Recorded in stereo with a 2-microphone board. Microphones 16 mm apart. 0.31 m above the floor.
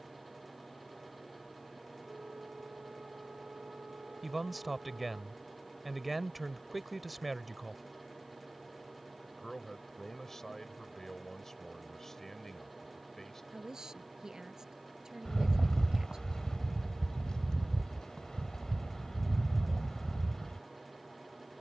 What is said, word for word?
Ivan stopped again, and again turned quickly to Smerdyakov. The girl had thrown aside her veil once more and was standing up with her face... How is she? He asked, turning with me to catch him.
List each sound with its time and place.
2.0 s a flute: 80° right
4.2 s a man speaking: centre (ahead or behind)
9.4 s a man speaking: 25° left (ahead or behind)
13.5 s a woman speaking: 30° right (ahead or behind)
15.2 s a rattle: 40° left (ahead or behind)